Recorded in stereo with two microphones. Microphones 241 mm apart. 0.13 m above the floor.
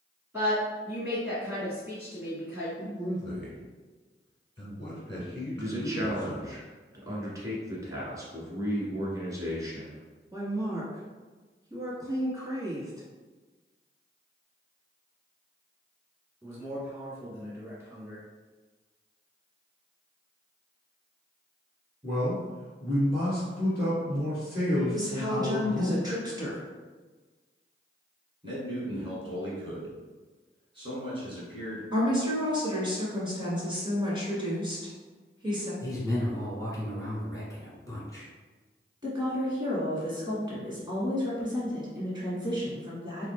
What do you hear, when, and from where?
0.3 s a woman speaking: 10° right (ahead or behind), 1.7 m
2.8 s a man speaking: 20° left (ahead or behind), 1.3 m
5.5 s a man speaking: 15° right (ahead or behind), 1.5 m
10.3 s a woman speaking: 15° right (ahead or behind), 1.5 m
16.4 s a man speaking: 10° right (ahead or behind), 1.9 m
22.0 s a man speaking: 10° right (ahead or behind), 1.9 m
24.9 s a woman speaking: 15° right (ahead or behind), 1.9 m
28.4 s a man speaking: 25° right (ahead or behind), 1.7 m
31.9 s a woman speaking: 20° right (ahead or behind), 1.6 m
35.8 s a man speaking: 15° left (ahead or behind), 1.5 m
39.0 s a woman speaking: 20° right (ahead or behind), 1.4 m